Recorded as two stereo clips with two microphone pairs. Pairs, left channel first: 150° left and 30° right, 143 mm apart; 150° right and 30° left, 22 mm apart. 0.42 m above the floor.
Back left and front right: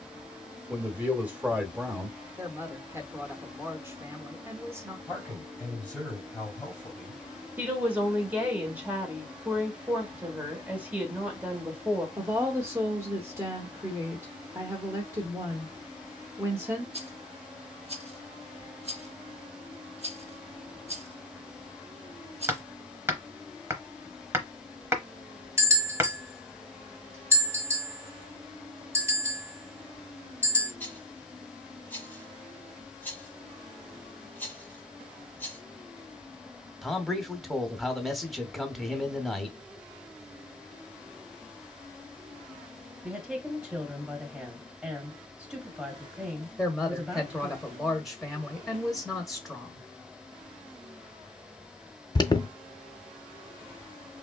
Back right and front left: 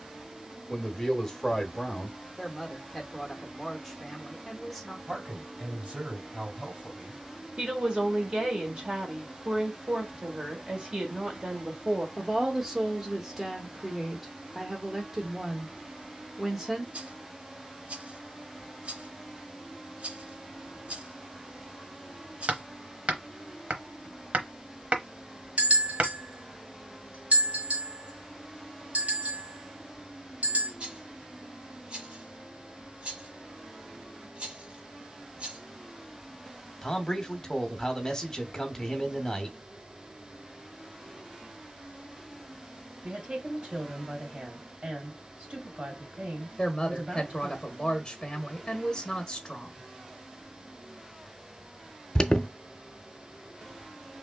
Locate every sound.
0.7 s a man speaking: 90° right, 1.0 m
2.4 s a woman speaking: 50° right, 0.9 m
5.1 s a man speaking: 65° left, 3 m
7.6 s a woman speaking: 40° left, 1.6 m
12.2 s a woman speaking: 15° right, 1.0 m
16.9 s a rattle: 10° left, 0.6 m
22.5 s hammering: 40° left, 0.8 m
25.6 s a bell: 40° left, 1.7 m
30.8 s a rattle: 70° left, 1.1 m
36.8 s a man speaking: 120° right, 1.0 m
43.0 s a woman speaking: 50° left, 2.5 m
46.6 s a woman speaking: 115° right, 0.8 m
52.1 s an alarm: 170° right, 0.5 m